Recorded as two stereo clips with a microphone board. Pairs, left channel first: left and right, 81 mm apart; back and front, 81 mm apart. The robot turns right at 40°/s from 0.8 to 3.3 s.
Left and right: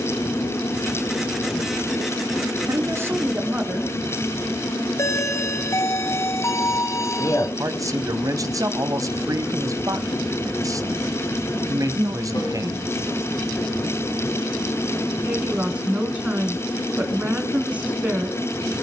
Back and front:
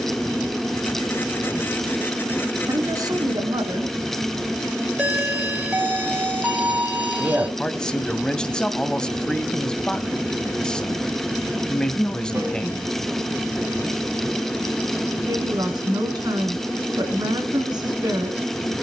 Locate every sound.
2.7 s a man speaking: 45° right, 2.5 m; by 4.0 s 20° right, 2.5 m
5.0 s a doorbell: 60° left, 2.5 m
7.6 s a man speaking: 105° right, 1.6 m
12.3 s a snare drum: 55° left, 6.5 m
15.3 s a woman speaking: 15° right, 3 m